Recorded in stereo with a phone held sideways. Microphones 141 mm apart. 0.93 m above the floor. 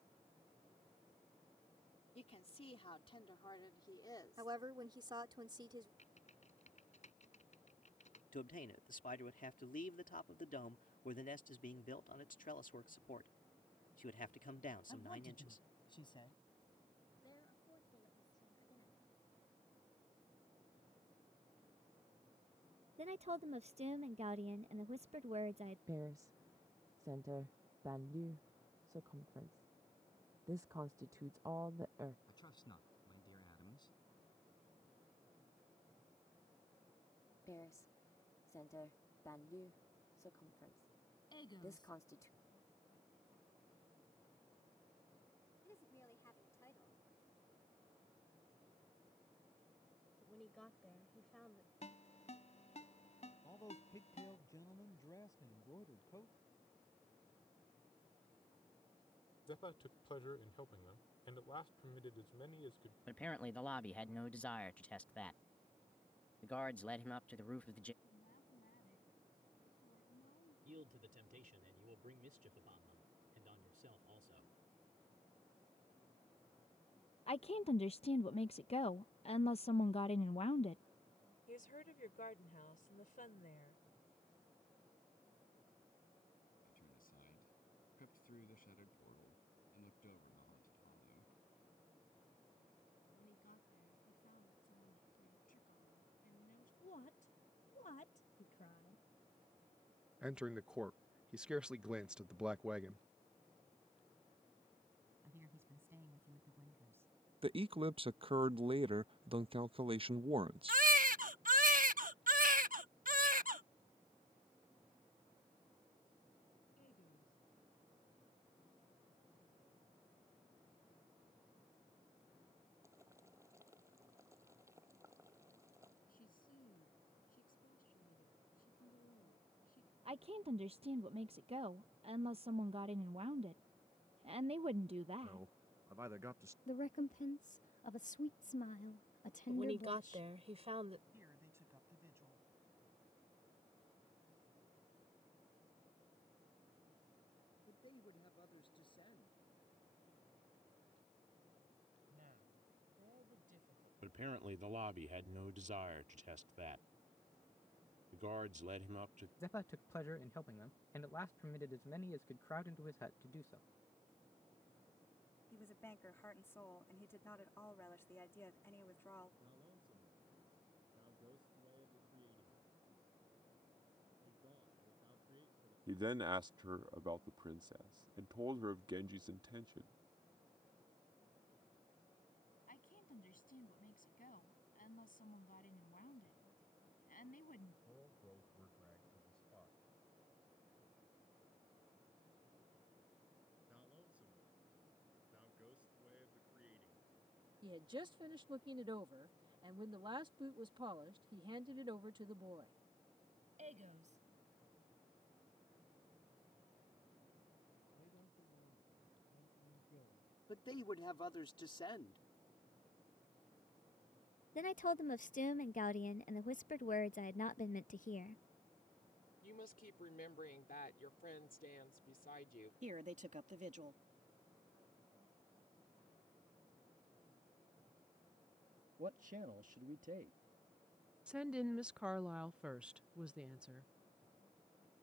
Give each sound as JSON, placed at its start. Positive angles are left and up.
{"t": 2.1, "sound": "a woman speaking", "side_deg": 50}
{"t": 4.4, "sound": "a woman speaking", "side_deg": -30}
{"t": 6.0, "sound": "typing on a keyboard", "side_deg": 55}
{"t": 8.3, "sound": "a man speaking", "side_deg": 70}
{"t": 14.9, "sound": "a man speaking", "side_deg": 35}
{"t": 17.2, "sound": "a woman speaking", "side_deg": 30}
{"t": 23.0, "sound": "a woman speaking", "side_deg": -50}
{"t": 25.9, "sound": "a woman speaking", "side_deg": -25}
{"t": 32.3, "sound": "a man speaking", "side_deg": 30}
{"t": 37.5, "sound": "a woman speaking", "side_deg": 20}
{"t": 41.3, "sound": "a woman speaking", "side_deg": 30}
{"t": 45.6, "sound": "a woman speaking", "side_deg": 20}
{"t": 50.2, "sound": "a woman speaking", "side_deg": 5}
{"t": 51.8, "sound": "a ringtone", "side_deg": 55}
{"t": 53.4, "sound": "a man speaking", "side_deg": 25}
{"t": 59.5, "sound": "a man speaking", "side_deg": 40}
{"t": 63.1, "sound": "a man speaking", "side_deg": 10}
{"t": 68.0, "sound": "a woman speaking", "side_deg": 85}
{"t": 70.7, "sound": "a man speaking", "side_deg": -75}
{"t": 77.3, "sound": "a woman speaking", "side_deg": 45}
{"t": 81.5, "sound": "a woman speaking", "side_deg": 70}
{"t": 86.7, "sound": "a man speaking", "side_deg": 80}
{"t": 93.1, "sound": "a woman speaking", "side_deg": 75}
{"t": 96.8, "sound": "a woman speaking", "side_deg": 60}
{"t": 100.2, "sound": "a man speaking", "side_deg": -5}
{"t": 105.2, "sound": "a woman speaking", "side_deg": -15}
{"t": 107.4, "sound": "a man speaking", "side_deg": -40}
{"t": 110.7, "sound": "a baby crying", "side_deg": -75}
{"t": 116.8, "sound": "a woman speaking", "side_deg": 75}
{"t": 122.8, "sound": "boiling", "side_deg": -20}
{"t": 126.1, "sound": "a woman speaking", "side_deg": 80}
{"t": 130.1, "sound": "a woman speaking", "side_deg": -45}
{"t": 135.2, "sound": "a man speaking", "side_deg": -20}
{"t": 136.7, "sound": "a woman speaking", "side_deg": 60}
{"t": 139.5, "sound": "a woman speaking", "side_deg": -45}
{"t": 141.1, "sound": "a man speaking", "side_deg": -15}
{"t": 147.7, "sound": "a man speaking", "side_deg": 35}
{"t": 152.1, "sound": "a woman speaking", "side_deg": -75}
{"t": 154.0, "sound": "a man speaking", "side_deg": -55}
{"t": 159.4, "sound": "a man speaking", "side_deg": 20}
{"t": 165.5, "sound": "a woman speaking", "side_deg": 15}
{"t": 169.4, "sound": "a man speaking", "side_deg": -35}
{"t": 175.9, "sound": "a man speaking", "side_deg": -30}
{"t": 182.7, "sound": "a woman speaking", "side_deg": 75}
{"t": 187.8, "sound": "a man speaking", "side_deg": 5}
{"t": 193.7, "sound": "a man speaking", "side_deg": -10}
{"t": 197.6, "sound": "a woman speaking", "side_deg": -35}
{"t": 203.6, "sound": "a woman speaking", "side_deg": -55}
{"t": 207.9, "sound": "a man speaking", "side_deg": 75}
{"t": 210.5, "sound": "a man speaking", "side_deg": 35}
{"t": 214.6, "sound": "a woman speaking", "side_deg": 65}
{"t": 219.4, "sound": "a woman speaking", "side_deg": 80}
{"t": 222.8, "sound": "a man speaking", "side_deg": -60}
{"t": 229.0, "sound": "a man speaking", "side_deg": -70}
{"t": 231.3, "sound": "a woman speaking", "side_deg": -10}